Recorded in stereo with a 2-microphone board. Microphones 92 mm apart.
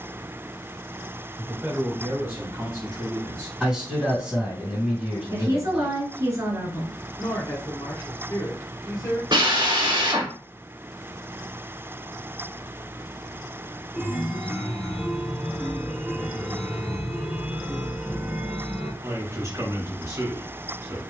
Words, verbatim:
The federal garrison concentrated its... I stood outside in the meteor's... If he's alive, he's honorable. Nora has the martial spirit. He's there... I have just come into the city, said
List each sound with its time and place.
1.4 s a man speaking: 10° right (ahead or behind), 1.0 m; by 3.5 s 25° right (ahead or behind), 2 m
3.6 s a man speaking: 5° right (ahead or behind), 2 m
5.3 s a woman speaking: 35° right (ahead or behind), 2.5 m
7.2 s a woman speaking: 45° left (ahead or behind), 1.6 m
9.3 s a drill: 60° right (ahead or behind), 1.3 m
13.9 s a chime: centre (ahead or behind), 0.7 m
19.0 s a man speaking: 35° right (ahead or behind), 2 m